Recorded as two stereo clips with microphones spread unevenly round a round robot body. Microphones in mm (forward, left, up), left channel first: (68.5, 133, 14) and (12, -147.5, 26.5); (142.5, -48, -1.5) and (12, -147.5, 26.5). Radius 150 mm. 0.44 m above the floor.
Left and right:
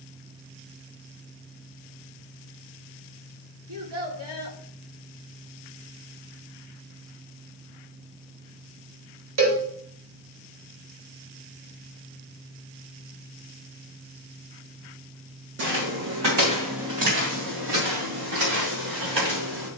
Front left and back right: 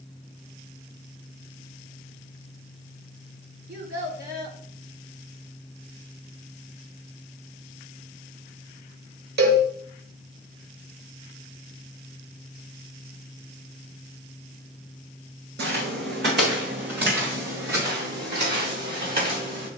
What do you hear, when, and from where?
3.7 s a child speaking: 120° right, 3 m
9.4 s a cowbell: 145° right, 1.4 m
15.6 s footsteps: 155° right, 1.4 m; by 19.7 s 120° right, 5.5 m